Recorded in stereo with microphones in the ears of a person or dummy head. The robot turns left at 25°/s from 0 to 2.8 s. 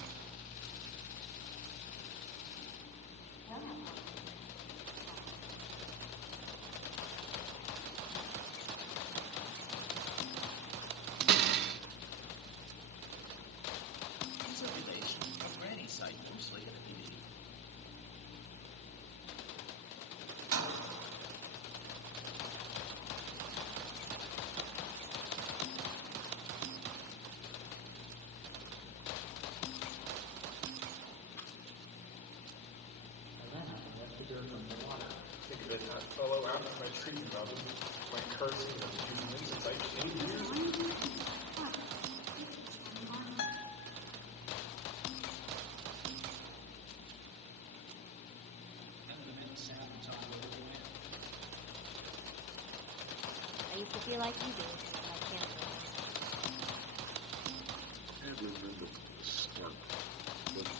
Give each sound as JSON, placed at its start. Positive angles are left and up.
{"t": 3.5, "sound": "a woman speaking", "side_deg": 20, "distance_m": 7.5}
{"t": 11.2, "sound": "a door slam", "side_deg": -55, "distance_m": 0.7}
{"t": 14.5, "sound": "a man speaking", "side_deg": 60, "distance_m": 2.5}
{"t": 20.5, "sound": "breaking glass", "side_deg": -85, "distance_m": 4.0}
{"t": 31.4, "sound": "a rattle", "side_deg": 15, "distance_m": 2.5}
{"t": 33.4, "sound": "a man speaking", "side_deg": -30, "distance_m": 5.0}
{"t": 35.4, "sound": "a man speaking", "side_deg": 20, "distance_m": 5.0}
{"t": 40.2, "sound": "a woman speaking", "side_deg": -75, "distance_m": 8.0}
{"t": 43.4, "sound": "a guitar", "side_deg": 65, "distance_m": 2.0}
{"t": 49.1, "sound": "a man speaking", "side_deg": -65, "distance_m": 6.5}
{"t": 53.7, "sound": "a woman speaking", "side_deg": -5, "distance_m": 0.9}
{"t": 58.2, "sound": "a man speaking", "side_deg": -65, "distance_m": 1.4}